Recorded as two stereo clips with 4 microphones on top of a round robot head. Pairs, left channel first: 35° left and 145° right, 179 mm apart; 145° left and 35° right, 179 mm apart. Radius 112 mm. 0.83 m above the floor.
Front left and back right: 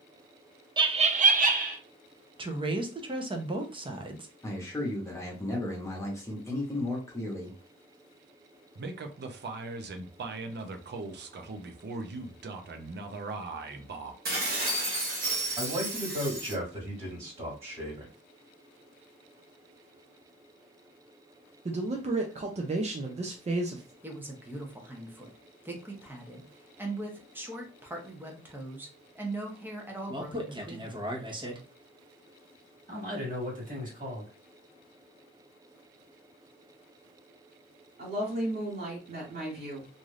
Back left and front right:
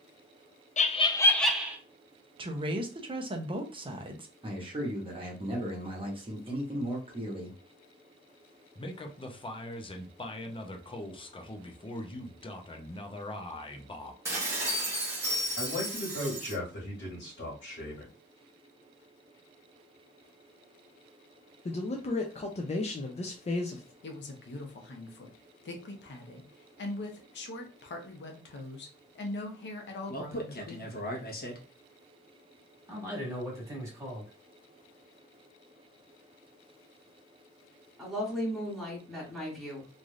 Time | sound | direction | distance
0.8 | laughter | 160° left | 0.6 m
2.4 | a woman speaking | 90° right | 0.7 m
4.4 | a man speaking | 20° right | 1.0 m
8.8 | a man speaking | 155° right | 0.7 m
14.2 | dishes clattering | 110° right | 1.1 m
15.6 | a man speaking | 155° left | 1.9 m
21.6 | a man speaking | straight behind | 0.5 m
24.0 | a woman speaking | 135° left | 0.9 m
30.1 | a man speaking | 155° left | 1.1 m
32.9 | a man speaking | 105° right | 1.8 m
38.0 | a woman speaking | 125° right | 2.0 m